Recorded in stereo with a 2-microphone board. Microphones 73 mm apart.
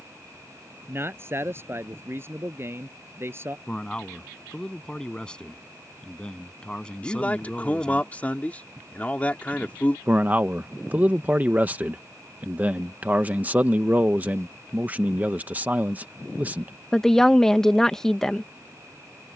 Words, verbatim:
Not satisfied with reasonable gain, they sought... For an hour, the little party rested, and then Tarzan you like to comb up Sundays and all that kind of food? For an hour, the little party rested, and then Tarzan suddenly rose and, motioning the others to silence, listened. But the young man did not heed them.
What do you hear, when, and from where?
0.9 s a man speaking: 30° right (ahead or behind)
3.7 s a man speaking: 10° left (ahead or behind)
7.0 s a man speaking: 20° left (ahead or behind)
10.1 s a man speaking: 20° right (ahead or behind)
16.9 s a woman speaking: 10° left (ahead or behind)